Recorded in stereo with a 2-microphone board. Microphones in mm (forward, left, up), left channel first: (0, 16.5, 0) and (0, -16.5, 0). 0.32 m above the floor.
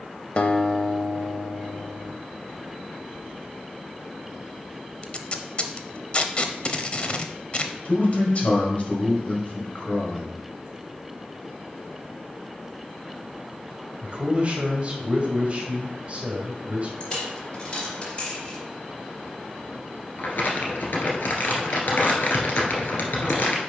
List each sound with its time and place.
0.4 s a guitar: 35° left (ahead or behind), 0.6 m
5.0 s tape being pulled: 35° left (ahead or behind), 0.6 m
7.8 s a man speaking: 40° left (ahead or behind), 1.8 m
14.0 s a man speaking: 40° right (ahead or behind), 1.9 m
17.0 s a dropped coin: 40° left (ahead or behind), 3 m
20.2 s crumpling: 70° left (ahead or behind), 1.7 m